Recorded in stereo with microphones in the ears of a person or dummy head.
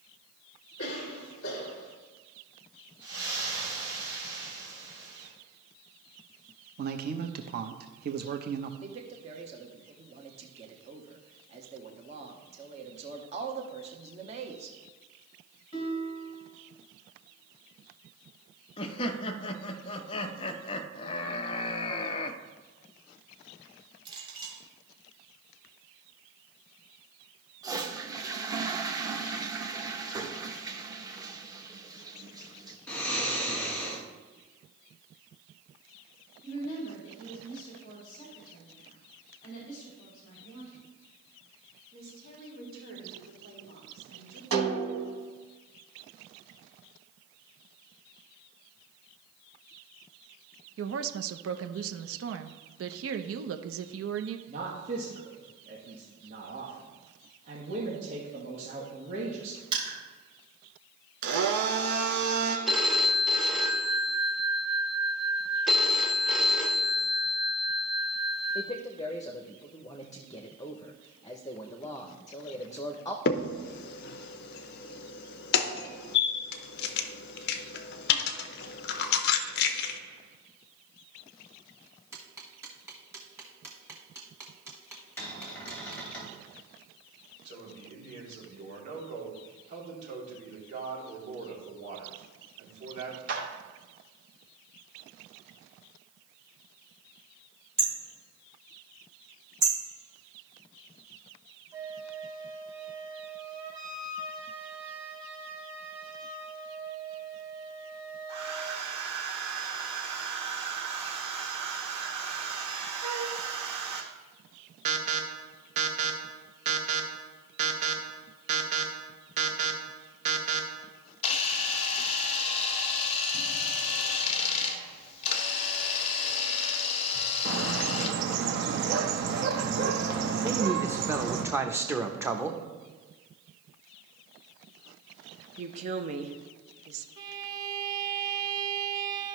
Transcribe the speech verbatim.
When I came out to Pont, he was working in the... They picked up various other people who wanted to get it over as they went along, until they had absorbed all the persons in the maze. Your horse must have broken loose in the storm, but here you look as if you were new. Not physically, at least not often. And women take the most outrageous. They picked up various other people who wanted to get it over as they went along, until they had absorbed all... This fellow would try to stir up trouble. You kill me. His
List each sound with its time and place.
0.8 s a cough: 40° left (ahead or behind), 1.1 m
3.0 s a splash: 20° right (ahead or behind), 3 m
6.8 s a man speaking: 50° right (ahead or behind), 0.8 m
8.8 s a man speaking: 35° right (ahead or behind), 1.0 m
15.7 s a guitar: 35° left (ahead or behind), 3 m
18.8 s laughter: 30° left (ahead or behind), 0.7 m
24.1 s a clink: 30° right (ahead or behind), 2 m
27.6 s a toilet flushing: 15° right (ahead or behind), 0.7 m
32.9 s snoring: 5° left (ahead or behind), 1.7 m
36.4 s a woman speaking: 30° left (ahead or behind), 2 m
41.9 s a woman speaking: 60° right (ahead or behind), 4 m
44.5 s a snare drum: 80° right, 3.5 m
50.8 s a woman speaking: 75° right (ahead or behind), 0.7 m
54.5 s a man speaking: 45° right (ahead or behind), 1.6 m
59.7 s crushing: 35° right (ahead or behind), 4 m
61.2 s a blender: 65° right (ahead or behind), 2 m
62.7 s a phone ringing: centre (ahead or behind), 0.7 m
68.5 s a man speaking: 15° left (ahead or behind), 0.6 m
73.2 s a crack: 55° left (ahead or behind), 0.7 m
82.1 s ticking: 10° right (ahead or behind), 1.4 m
85.2 s a cupboard door: 10° left (ahead or behind), 3 m
87.5 s a man speaking: 45° right (ahead or behind), 3 m
93.3 s a clap: 55° right (ahead or behind), 2 m
97.8 s hammering: 45° right (ahead or behind), 2.5 m
101.7 s a flute: 20° right (ahead or behind), 1.6 m
108.3 s a hair dryer: 35° right (ahead or behind), 1.3 m
113.0 s a flute: 45° right (ahead or behind), 1.1 m
114.8 s an alarm: 45° right (ahead or behind), 1.1 m
121.2 s a camera shutter: 40° left (ahead or behind), 1.1 m
127.5 s a bird: 65° right (ahead or behind), 1.1 m
130.4 s a man speaking: 10° right (ahead or behind), 0.7 m
135.6 s a woman speaking: 40° right (ahead or behind), 0.7 m
137.2 s a violin: 25° right (ahead or behind), 0.8 m